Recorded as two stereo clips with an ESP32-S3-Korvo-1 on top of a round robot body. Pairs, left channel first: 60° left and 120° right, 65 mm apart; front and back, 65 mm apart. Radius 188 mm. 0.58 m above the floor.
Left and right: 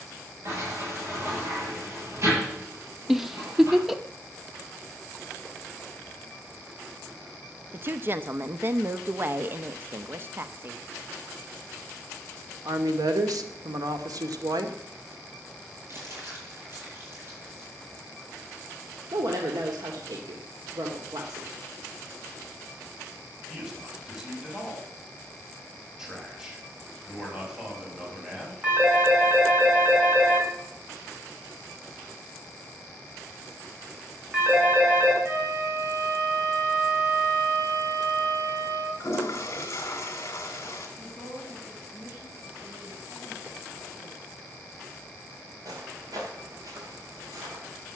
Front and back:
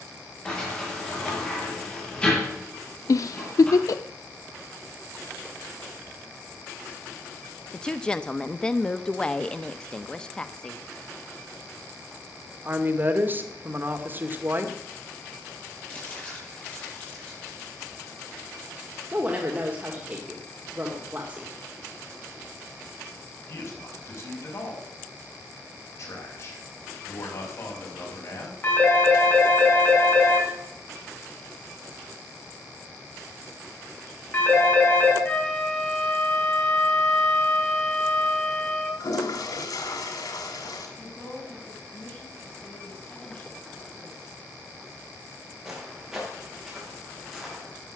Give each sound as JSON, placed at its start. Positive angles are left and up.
{"t": 0.5, "sound": "a sliding door", "azimuth_deg": -75, "distance_m": 8.0}
{"t": 3.1, "sound": "a giggle", "azimuth_deg": -35, "distance_m": 0.7}
{"t": 7.7, "sound": "a woman speaking", "azimuth_deg": -75, "distance_m": 0.8}
{"t": 12.7, "sound": "a woman speaking", "azimuth_deg": -125, "distance_m": 2.0}
{"t": 15.9, "sound": "crumpling", "azimuth_deg": -70, "distance_m": 9.5}
{"t": 19.1, "sound": "a woman speaking", "azimuth_deg": -115, "distance_m": 2.5}
{"t": 23.5, "sound": "a man speaking", "azimuth_deg": -40, "distance_m": 5.0}
{"t": 28.6, "sound": "a phone ringing", "azimuth_deg": -55, "distance_m": 6.0}
{"t": 35.2, "sound": "a flute", "azimuth_deg": -60, "distance_m": 6.0}
{"t": 39.0, "sound": "a toilet flushing", "azimuth_deg": 10, "distance_m": 3.0}
{"t": 41.0, "sound": "a woman speaking", "azimuth_deg": -60, "distance_m": 6.5}
{"t": 45.6, "sound": "footsteps", "azimuth_deg": -95, "distance_m": 9.0}